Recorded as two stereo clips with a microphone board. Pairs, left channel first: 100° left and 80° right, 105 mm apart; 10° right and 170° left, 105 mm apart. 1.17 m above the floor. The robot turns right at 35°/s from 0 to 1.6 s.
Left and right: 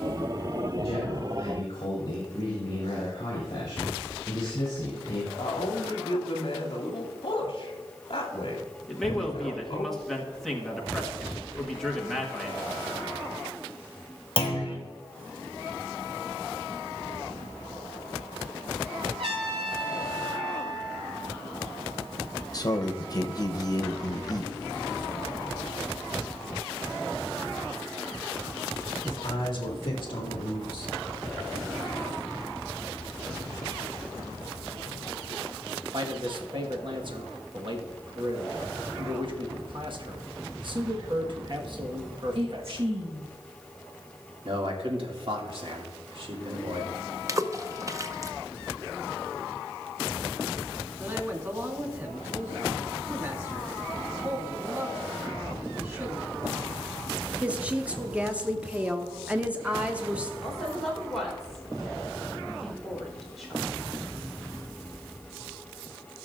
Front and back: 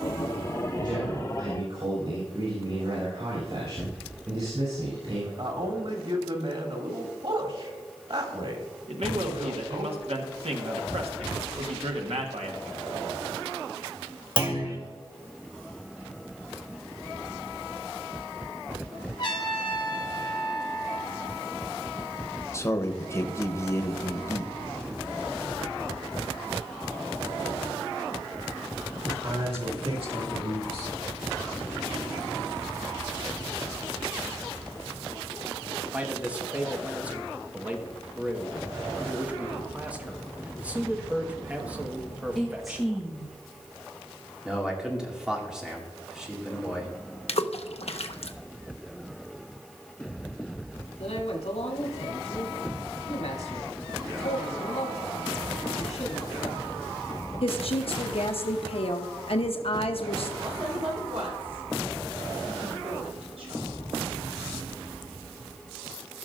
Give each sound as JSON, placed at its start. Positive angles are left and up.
{"t": 0.8, "sound": "a man speaking", "azimuth_deg": 115, "distance_m": 3.0}
{"t": 5.4, "sound": "a man speaking", "azimuth_deg": 135, "distance_m": 2.5}
{"t": 8.9, "sound": "a man speaking", "azimuth_deg": -170, "distance_m": 1.3}
{"t": 14.4, "sound": "a clunk", "azimuth_deg": 130, "distance_m": 1.7}
{"t": 19.2, "sound": "a trumpet", "azimuth_deg": -55, "distance_m": 4.0}
{"t": 22.5, "sound": "a man speaking", "azimuth_deg": 50, "distance_m": 0.8}
{"t": 29.1, "sound": "a man speaking", "azimuth_deg": 140, "distance_m": 2.0}
{"t": 35.9, "sound": "a man speaking", "azimuth_deg": -115, "distance_m": 1.4}
{"t": 42.4, "sound": "a woman speaking", "azimuth_deg": -100, "distance_m": 1.5}
{"t": 44.5, "sound": "a man speaking", "azimuth_deg": -110, "distance_m": 2.0}
{"t": 47.3, "sound": "a splash", "azimuth_deg": -20, "distance_m": 0.7}
{"t": 51.0, "sound": "a man speaking", "azimuth_deg": -20, "distance_m": 2.5}
{"t": 57.4, "sound": "a woman speaking", "azimuth_deg": 0, "distance_m": 0.8}
{"t": 60.4, "sound": "a woman speaking", "azimuth_deg": -170, "distance_m": 4.0}